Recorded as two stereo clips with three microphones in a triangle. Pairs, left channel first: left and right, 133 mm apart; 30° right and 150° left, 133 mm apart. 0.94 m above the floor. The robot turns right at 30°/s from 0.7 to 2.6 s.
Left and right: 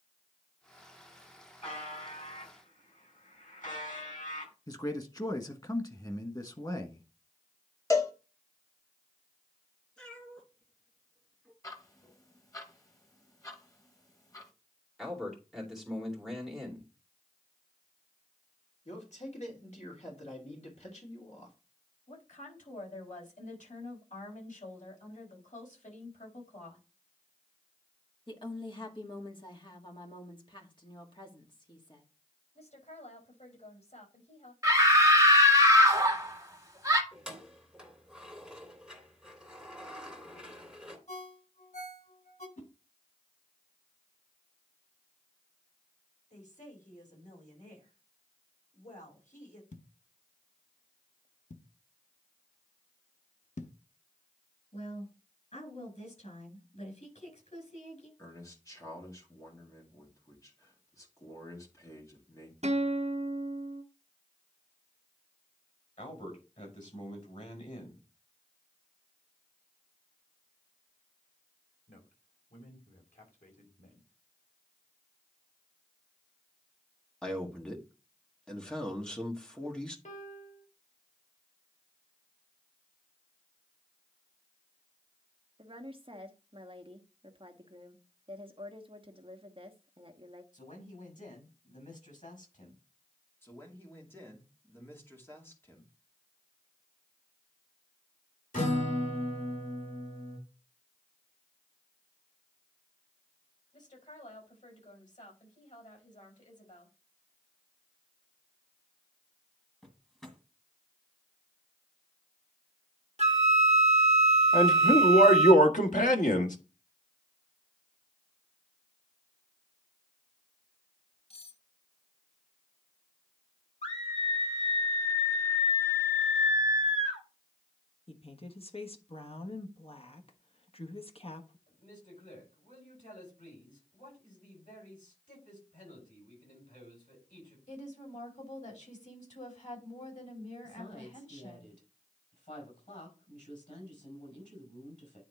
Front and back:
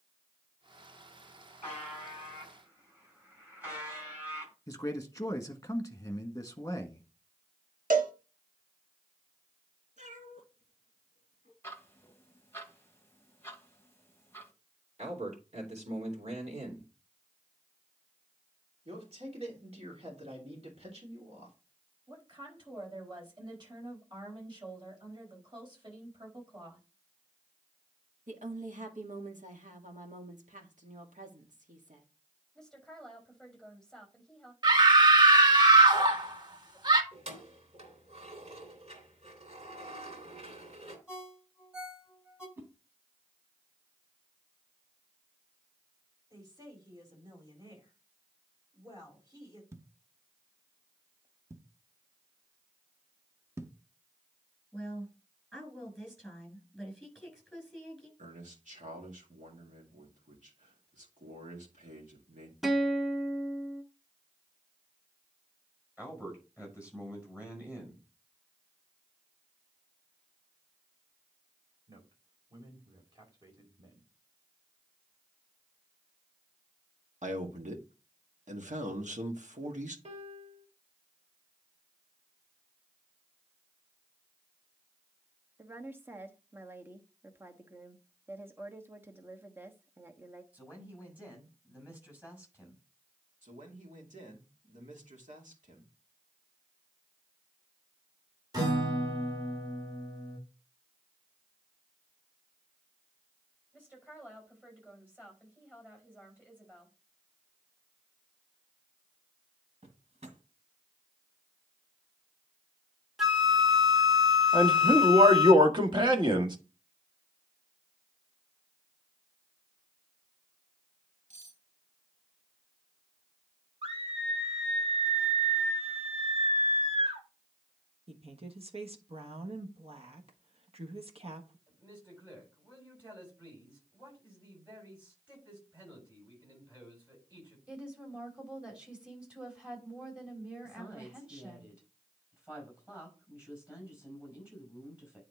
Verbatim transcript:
His greatest joys have come to him in this way. Albert, at this moment, ran in. You have taken it into your head that I need to pension you off. What contour there was in the turn of arm and shoulder under the close-fitting purple cloth. The only happy moments I have are my moments passed in your presence, he said. Mister Carlyle preferred to go himself, but he helped. They say he is a millionaire. Well, he is... Well, I will this time, but if he kicks pussy again... Earnest, childish wonderment with which this glorious page of nature... Albert, at this moment, ran in. Note, women who have captivated men. I opened it and found some forties. The runner said, my lady, replied the groom, that his orders were to deliver this, and that your leg... So when he went in, the mistress asked him. So when he went in, the mistress asked him. Mister Carlyle preferred to go himself, and he held out his arm to Isabel. And who are your companions? He painted his face brown and black, drew his cap. Mister Clerk, will you tell us, please, what is the very stiffest penalty we can impose for each of... It is remarkable that she seems to have had more than a mere Besides, apprehension. He added, at five o'clock, Monsieur Stangerson went into the room to fetch...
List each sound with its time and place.
1.6 s a buzzer: 45° left, 6 m; by 4.5 s 75° left, 6 m
4.7 s a man speaking: 30° left, 1.3 m
7.9 s a cowbell: 155° left, 1.3 m
10.0 s a cat meowing: 175° left, 2.5 m
11.6 s ticking: 35° left, 1.2 m
15.0 s a man speaking: straight behind, 2.5 m
18.9 s a man speaking: 115° left, 3 m
22.1 s a woman speaking: 95° left, 4 m
28.3 s a woman speaking: 140° left, 1.9 m
32.5 s a woman speaking: 55° left, 6 m
34.6 s a scream: 155° right, 1.8 m
37.1 s keys jangling: 175° right, 3 m
41.1 s a ringtone: 65° left, 5 m
42.6 s a whoosh: 80° left, 2.5 m
46.3 s a woman speaking: 90° left, 5.5 m
49.7 s a thud: 85° left, 0.7 m
54.7 s a woman speaking: 60° left, 6.5 m
58.2 s a man speaking: 150° left, 2 m
62.6 s a guitar: 120° right, 1.0 m
66.0 s a man speaking: 75° left, 5 m
71.9 s a man speaking: 90° left, 3.5 m
77.2 s a man speaking: 175° left, 1.3 m
80.0 s a piano: 115° left, 1.5 m
85.6 s a woman speaking: 135° right, 1.1 m
90.5 s a man speaking: 70° left, 6 m
93.4 s a man speaking: 160° left, 2.5 m
98.5 s a guitar: 90° left, 3 m
103.7 s a woman speaking: 75° left, 5.5 m
109.8 s a drawer: straight behind, 1.7 m
113.2 s a flute: 120° right, 1.2 m
114.5 s a man speaking: 95° left, 1.5 m
121.3 s cutlery clinking: 130° left, 3 m
123.8 s a scream: 110° left, 3 m
128.1 s a woman speaking: 120° left, 1.2 m
131.7 s a man speaking: 75° left, 7.5 m
137.7 s a woman speaking: 70° left, 3.5 m
140.6 s a woman speaking: 70° left, 4.5 m